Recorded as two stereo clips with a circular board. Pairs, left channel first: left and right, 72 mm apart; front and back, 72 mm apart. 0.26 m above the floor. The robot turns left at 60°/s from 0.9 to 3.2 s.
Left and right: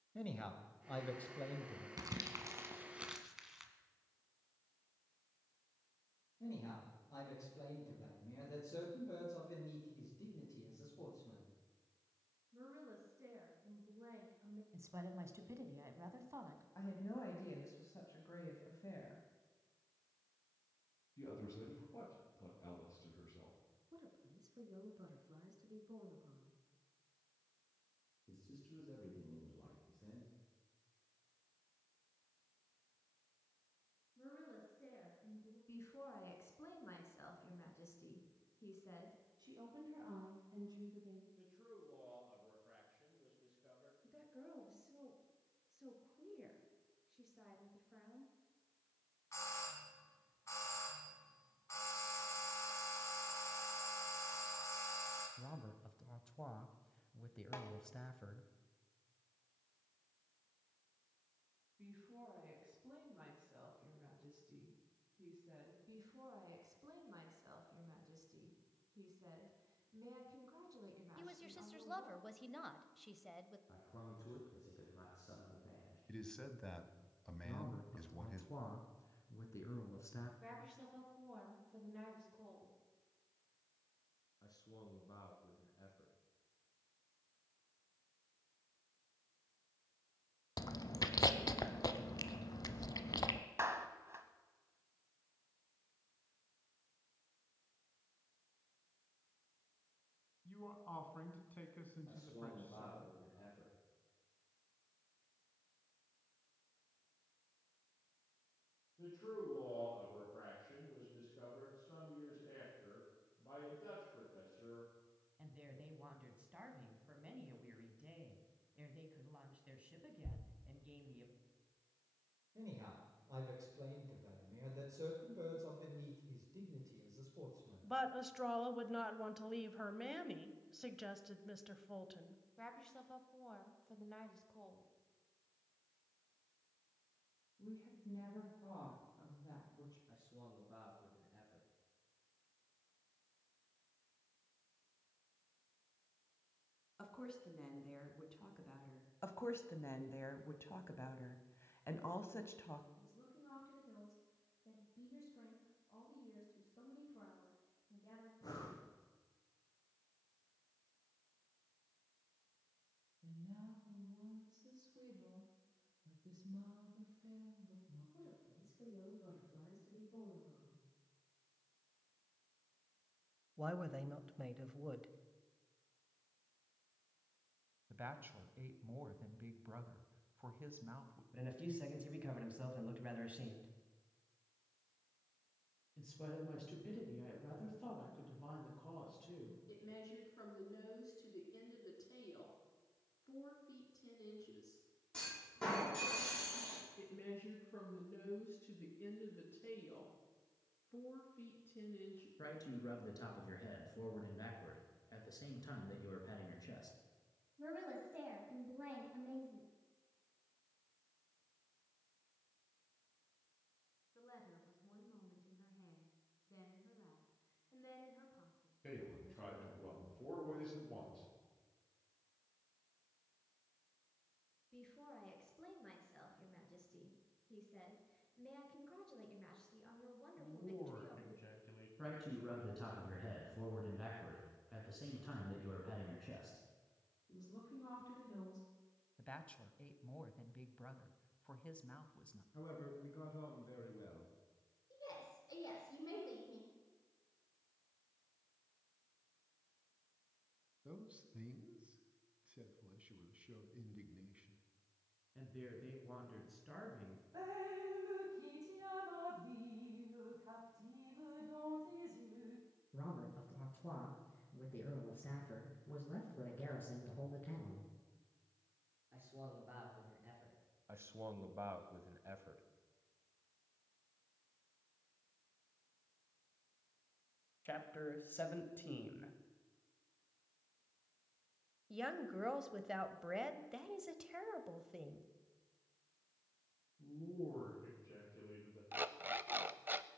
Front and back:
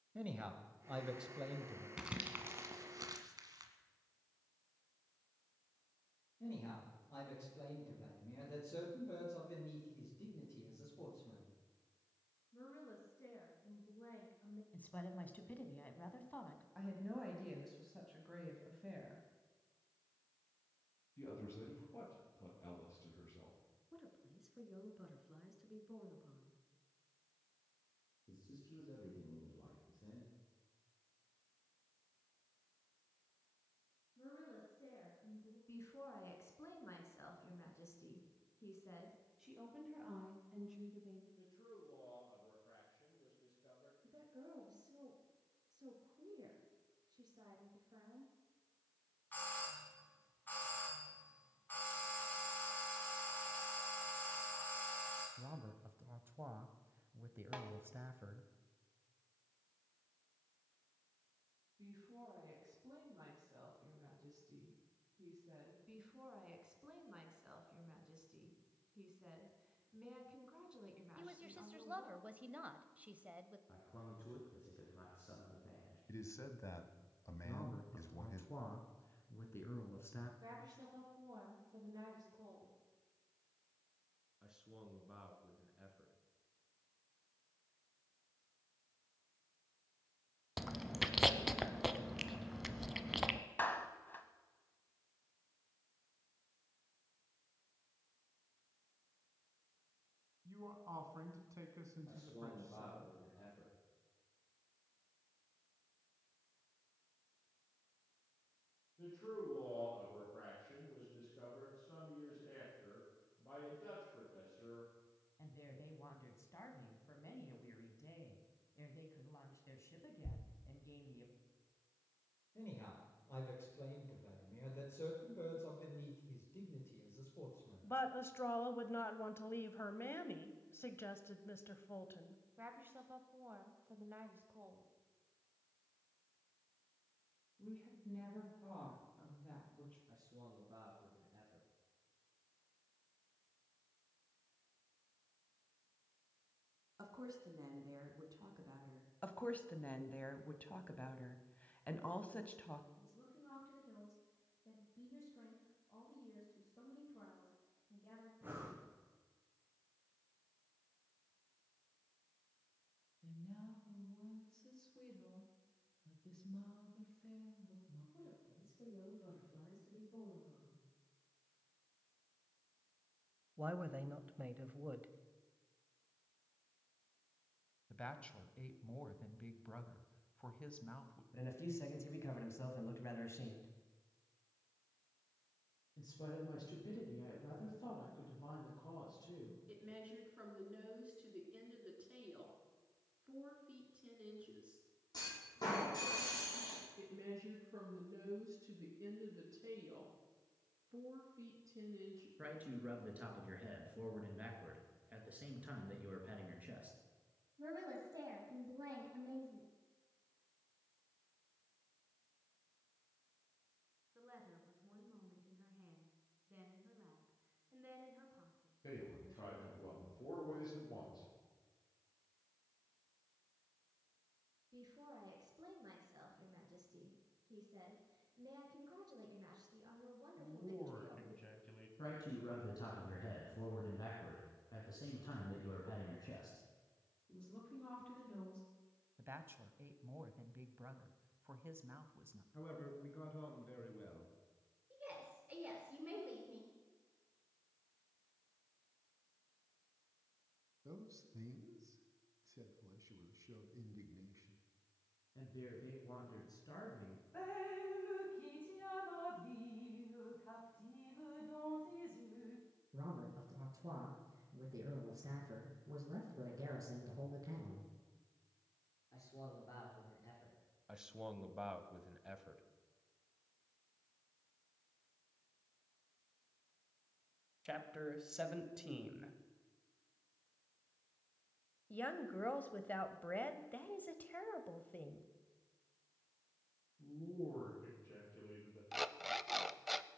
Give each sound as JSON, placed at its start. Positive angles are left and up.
{"t": 0.1, "sound": "a man speaking", "azimuth_deg": 140, "distance_m": 1.1}
{"t": 2.0, "sound": "crumpling", "azimuth_deg": -100, "distance_m": 1.4}
{"t": 6.4, "sound": "a man speaking", "azimuth_deg": 50, "distance_m": 7.0}
{"t": 12.5, "sound": "a woman speaking", "azimuth_deg": -45, "distance_m": 4.5}
{"t": 14.7, "sound": "a woman speaking", "azimuth_deg": -60, "distance_m": 1.7}
{"t": 16.8, "sound": "a woman speaking", "azimuth_deg": 90, "distance_m": 2.0}
{"t": 21.2, "sound": "a man speaking", "azimuth_deg": 50, "distance_m": 5.0}
{"t": 23.9, "sound": "a woman speaking", "azimuth_deg": -95, "distance_m": 2.5}
{"t": 28.3, "sound": "a man speaking", "azimuth_deg": 10, "distance_m": 5.0}
{"t": 34.2, "sound": "a woman speaking", "azimuth_deg": 25, "distance_m": 3.5}
{"t": 35.7, "sound": "a woman speaking", "azimuth_deg": 45, "distance_m": 3.0}
{"t": 39.4, "sound": "a woman speaking", "azimuth_deg": -95, "distance_m": 5.0}
{"t": 41.4, "sound": "a man speaking", "azimuth_deg": -10, "distance_m": 5.5}
{"t": 44.0, "sound": "a woman speaking", "azimuth_deg": -175, "distance_m": 4.0}
{"t": 49.3, "sound": "a doorbell", "azimuth_deg": 60, "distance_m": 3.0}
{"t": 55.4, "sound": "a man speaking", "azimuth_deg": 165, "distance_m": 1.0}
{"t": 57.5, "sound": "a snare drum", "azimuth_deg": 120, "distance_m": 1.3}
{"t": 61.8, "sound": "a woman speaking", "azimuth_deg": -160, "distance_m": 5.0}
{"t": 65.9, "sound": "a woman speaking", "azimuth_deg": -105, "distance_m": 3.0}
{"t": 71.2, "sound": "a woman speaking", "azimuth_deg": 180, "distance_m": 0.9}
{"t": 73.7, "sound": "a man speaking", "azimuth_deg": 55, "distance_m": 3.0}
{"t": 76.1, "sound": "a man speaking", "azimuth_deg": 15, "distance_m": 1.3}
{"t": 77.4, "sound": "a man speaking", "azimuth_deg": 50, "distance_m": 2.5}
{"t": 80.4, "sound": "a woman speaking", "azimuth_deg": -165, "distance_m": 5.0}
{"t": 84.4, "sound": "a man speaking", "azimuth_deg": 100, "distance_m": 2.5}
{"t": 90.6, "sound": "chewing", "azimuth_deg": 95, "distance_m": 0.8}
{"t": 93.6, "sound": "a clap", "azimuth_deg": -55, "distance_m": 1.1}
{"t": 100.5, "sound": "a man speaking", "azimuth_deg": 150, "distance_m": 2.0}
{"t": 102.1, "sound": "a man speaking", "azimuth_deg": 50, "distance_m": 8.5}
{"t": 109.0, "sound": "a man speaking", "azimuth_deg": 50, "distance_m": 8.0}
{"t": 115.4, "sound": "a woman speaking", "azimuth_deg": -25, "distance_m": 2.0}
{"t": 120.2, "sound": "a thud", "azimuth_deg": -20, "distance_m": 1.7}
{"t": 122.5, "sound": "a man speaking", "azimuth_deg": -50, "distance_m": 5.0}
{"t": 127.8, "sound": "a woman speaking", "azimuth_deg": -5, "distance_m": 1.1}
{"t": 132.6, "sound": "a woman speaking", "azimuth_deg": 165, "distance_m": 1.3}
{"t": 137.6, "sound": "a woman speaking", "azimuth_deg": 70, "distance_m": 6.5}
{"t": 140.1, "sound": "a man speaking", "azimuth_deg": -165, "distance_m": 3.0}
{"t": 147.0, "sound": "a woman speaking", "azimuth_deg": 170, "distance_m": 2.5}
{"t": 149.2, "sound": "a woman speaking", "azimuth_deg": 60, "distance_m": 1.3}
{"t": 153.0, "sound": "a woman speaking", "azimuth_deg": 50, "distance_m": 7.0}
{"t": 158.4, "sound": "breathing", "azimuth_deg": 120, "distance_m": 3.0}
{"t": 163.2, "sound": "a woman speaking", "azimuth_deg": -80, "distance_m": 5.0}
{"t": 168.1, "sound": "a woman speaking", "azimuth_deg": 50, "distance_m": 8.0}
{"t": 173.6, "sound": "a man speaking", "azimuth_deg": -160, "distance_m": 0.9}
{"t": 177.9, "sound": "a woman speaking", "azimuth_deg": -60, "distance_m": 1.1}
{"t": 181.3, "sound": "a man speaking", "azimuth_deg": -25, "distance_m": 1.7}
{"t": 186.0, "sound": "a woman speaking", "azimuth_deg": 15, "distance_m": 6.5}
{"t": 189.7, "sound": "a woman speaking", "azimuth_deg": 110, "distance_m": 4.0}
{"t": 195.1, "sound": "a clunk", "azimuth_deg": 15, "distance_m": 9.5}
{"t": 197.0, "sound": "a woman speaking", "azimuth_deg": 150, "distance_m": 3.5}
{"t": 202.4, "sound": "a man speaking", "azimuth_deg": 115, "distance_m": 3.5}
{"t": 207.6, "sound": "a woman speaking", "azimuth_deg": -155, "distance_m": 6.0}
{"t": 214.2, "sound": "a woman speaking", "azimuth_deg": 125, "distance_m": 3.0}
{"t": 218.8, "sound": "a man speaking", "azimuth_deg": 15, "distance_m": 6.5}
{"t": 224.7, "sound": "a woman speaking", "azimuth_deg": 170, "distance_m": 4.0}
{"t": 230.4, "sound": "a man speaking", "azimuth_deg": 65, "distance_m": 2.0}
{"t": 232.0, "sound": "a man speaking", "azimuth_deg": 0, "distance_m": 3.0}
{"t": 237.3, "sound": "a woman speaking", "azimuth_deg": 65, "distance_m": 7.5}
{"t": 239.2, "sound": "a woman speaking", "azimuth_deg": 150, "distance_m": 1.1}
{"t": 242.5, "sound": "a man speaking", "azimuth_deg": 65, "distance_m": 3.0}
{"t": 244.9, "sound": "a woman speaking", "azimuth_deg": 110, "distance_m": 4.0}
{"t": 250.8, "sound": "a man speaking", "azimuth_deg": -160, "distance_m": 1.8}
{"t": 255.3, "sound": "a woman speaking", "azimuth_deg": 0, "distance_m": 3.0}
{"t": 257.3, "sound": "dripping", "azimuth_deg": -65, "distance_m": 3.0}
{"t": 262.9, "sound": "a man speaking", "azimuth_deg": 160, "distance_m": 3.5}
{"t": 269.1, "sound": "a man speaking", "azimuth_deg": -30, "distance_m": 5.0}
{"t": 270.9, "sound": "a man speaking", "azimuth_deg": -105, "distance_m": 1.2}
{"t": 277.6, "sound": "a man speaking", "azimuth_deg": 105, "distance_m": 1.4}
{"t": 281.9, "sound": "a woman speaking", "azimuth_deg": -15, "distance_m": 1.1}
{"t": 287.0, "sound": "a man speaking", "azimuth_deg": 55, "distance_m": 8.0}
{"t": 288.9, "sound": "an alarm clock", "azimuth_deg": -90, "distance_m": 0.5}